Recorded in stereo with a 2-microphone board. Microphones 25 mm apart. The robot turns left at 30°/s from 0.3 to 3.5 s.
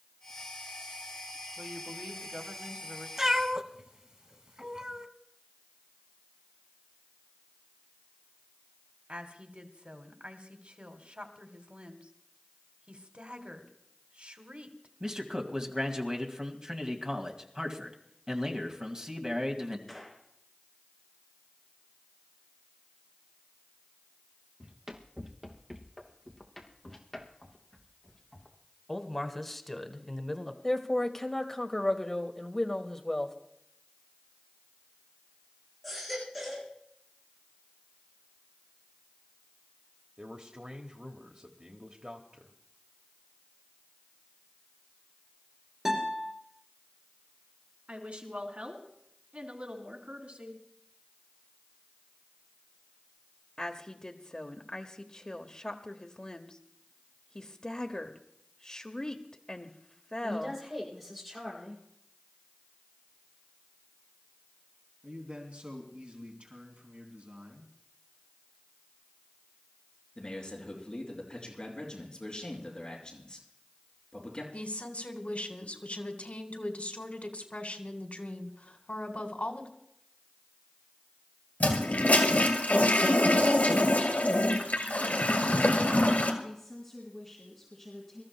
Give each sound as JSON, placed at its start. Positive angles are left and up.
{"t": 1.6, "sound": "a woman speaking", "azimuth_deg": -40, "distance_m": 2.5}
{"t": 3.2, "sound": "a cat meowing", "side_deg": -20, "distance_m": 1.1}
{"t": 9.1, "sound": "a woman speaking", "side_deg": -60, "distance_m": 1.7}
{"t": 15.0, "sound": "a man speaking", "side_deg": -30, "distance_m": 2.0}
{"t": 19.9, "sound": "a gunshot", "side_deg": -5, "distance_m": 2.5}
{"t": 24.6, "sound": "running footsteps", "side_deg": -30, "distance_m": 2.0}
{"t": 28.9, "sound": "a man speaking", "side_deg": 5, "distance_m": 1.2}
{"t": 30.6, "sound": "a man speaking", "side_deg": 10, "distance_m": 1.5}
{"t": 35.8, "sound": "a baby crying", "side_deg": -5, "distance_m": 9.0}
{"t": 40.2, "sound": "a man speaking", "side_deg": -45, "distance_m": 1.2}
{"t": 45.9, "sound": "a guitar", "side_deg": -20, "distance_m": 6.5}
{"t": 47.9, "sound": "a woman speaking", "side_deg": -65, "distance_m": 4.0}
{"t": 53.6, "sound": "a woman speaking", "side_deg": 30, "distance_m": 1.0}
{"t": 60.2, "sound": "a woman speaking", "side_deg": -10, "distance_m": 10.0}
{"t": 65.0, "sound": "a man speaking", "side_deg": -55, "distance_m": 2.5}
{"t": 70.2, "sound": "a man speaking", "side_deg": 30, "distance_m": 5.0}
{"t": 74.5, "sound": "a woman speaking", "side_deg": 60, "distance_m": 2.0}
{"t": 81.6, "sound": "a toilet flushing", "side_deg": 80, "distance_m": 2.5}
{"t": 86.4, "sound": "a woman speaking", "side_deg": 10, "distance_m": 3.5}